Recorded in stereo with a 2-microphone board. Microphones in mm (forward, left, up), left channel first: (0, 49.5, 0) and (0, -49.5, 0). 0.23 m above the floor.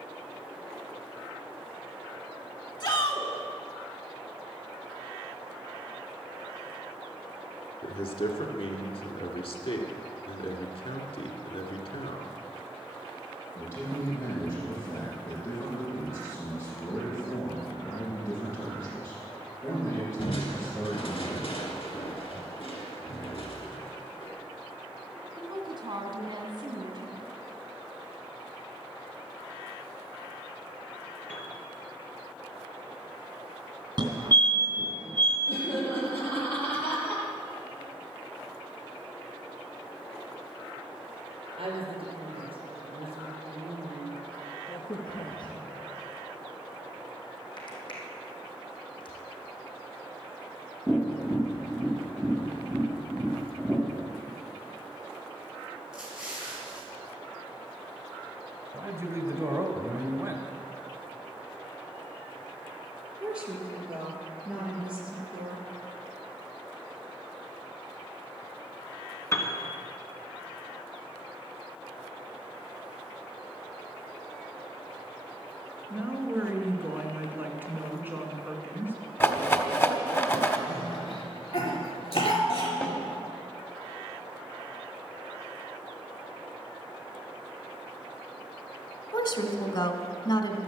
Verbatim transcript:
It has different meanings in every state, in every county, in every town. We're taking advantage of the fact that different movements in this great form are in different temperatures. One day to make us very good. I'd like to talk to Nancy. I was the dependent. I was not the woman. I could pet. Why did you leave the door open when you went? Of course you can go, not in this door. Now where are you going? I'd like to know, John Perkins. Of course Ruth will go, not in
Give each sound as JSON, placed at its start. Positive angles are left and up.
{"t": 2.8, "sound": "a shout", "side_deg": 45, "distance_m": 2.5}
{"t": 7.8, "sound": "a man speaking", "side_deg": 65, "distance_m": 2.0}
{"t": 13.6, "sound": "a man speaking", "side_deg": 30, "distance_m": 7.0}
{"t": 20.2, "sound": "crushing", "side_deg": 60, "distance_m": 3.5}
{"t": 25.4, "sound": "a woman speaking", "side_deg": -50, "distance_m": 2.0}
{"t": 31.3, "sound": "a piano", "side_deg": 15, "distance_m": 4.5}
{"t": 34.0, "sound": "a fire alarm", "side_deg": -45, "distance_m": 3.0}
{"t": 35.5, "sound": "laughter", "side_deg": 20, "distance_m": 6.0}
{"t": 41.6, "sound": "a woman speaking", "side_deg": -60, "distance_m": 4.5}
{"t": 44.7, "sound": "a crack", "side_deg": 50, "distance_m": 3.0}
{"t": 50.9, "sound": "tapping", "side_deg": -5, "distance_m": 7.0}
{"t": 55.9, "sound": "an explosion", "side_deg": -5, "distance_m": 5.5}
{"t": 58.7, "sound": "a man speaking", "side_deg": -30, "distance_m": 1.4}
{"t": 63.2, "sound": "a woman speaking", "side_deg": -10, "distance_m": 3.5}
{"t": 69.3, "sound": "a piano", "side_deg": 30, "distance_m": 2.0}
{"t": 75.9, "sound": "a woman speaking", "side_deg": -20, "distance_m": 2.5}
{"t": 79.2, "sound": "a rattle", "side_deg": 25, "distance_m": 1.3}
{"t": 80.7, "sound": "a cough", "side_deg": 65, "distance_m": 3.5}
{"t": 82.8, "sound": "a snare drum", "side_deg": 10, "distance_m": 1.5}
{"t": 89.1, "sound": "a woman speaking", "side_deg": 50, "distance_m": 1.6}